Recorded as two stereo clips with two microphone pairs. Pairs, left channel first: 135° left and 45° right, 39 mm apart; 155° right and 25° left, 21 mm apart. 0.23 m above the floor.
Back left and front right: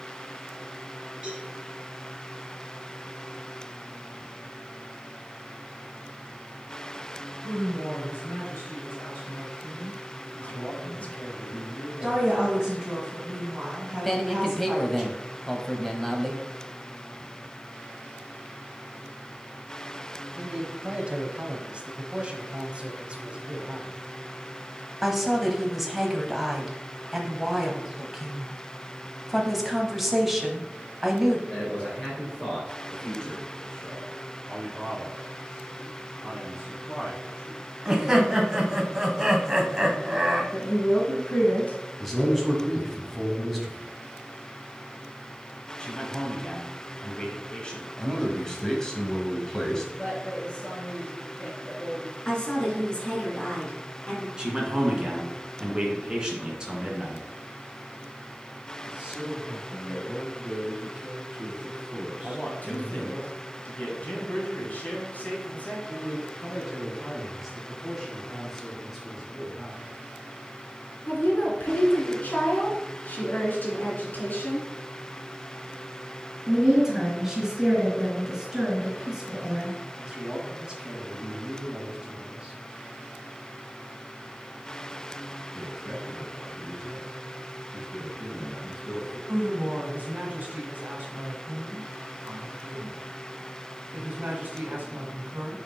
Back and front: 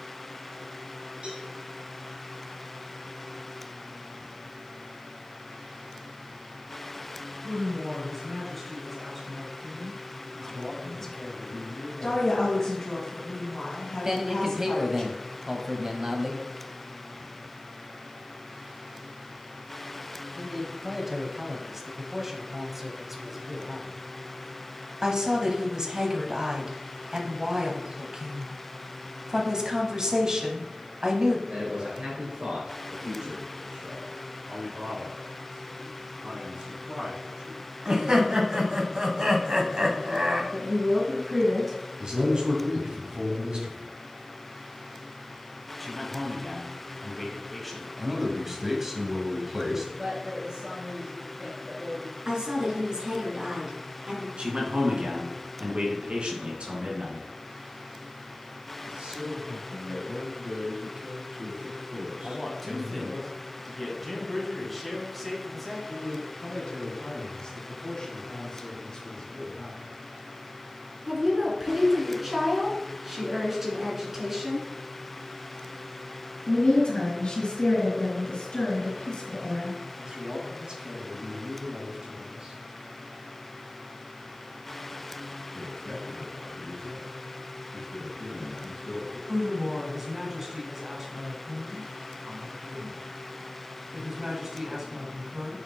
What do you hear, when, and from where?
1.2 s a cowbell: 25° left, 4 m
7.4 s a woman speaking: 130° left, 3 m
10.3 s a man speaking: 155° left, 1.4 m
12.0 s a woman speaking: 110° right, 2 m
14.0 s a man speaking: 60° left, 1.0 m
20.4 s a man speaking: 45° right, 1.1 m
25.0 s a woman speaking: 35° left, 1.0 m
31.5 s a man speaking: 75° left, 4 m
34.5 s a man speaking: 50° left, 3 m
37.9 s laughter: 15° left, 1.5 m
40.5 s a woman speaking: 110° left, 2.5 m
42.0 s a man speaking: 50° left, 2 m
45.8 s a man speaking: 145° left, 1.5 m
48.0 s a man speaking: 85° left, 1.5 m
50.0 s a woman speaking: 70° left, 3 m
52.2 s a woman speaking: 70° left, 3.5 m
54.4 s a man speaking: 25° left, 2.5 m
58.8 s a man speaking: 20° left, 3 m
62.2 s a man speaking: 130° left, 2 m
65.9 s a man speaking: 135° right, 1.9 m
71.1 s a woman speaking: 110° left, 2.5 m
76.5 s a woman speaking: 115° right, 3.5 m
80.0 s a man speaking: 15° left, 2.5 m
85.5 s a man speaking: 130° right, 2.5 m
89.3 s a woman speaking: 35° right, 2 m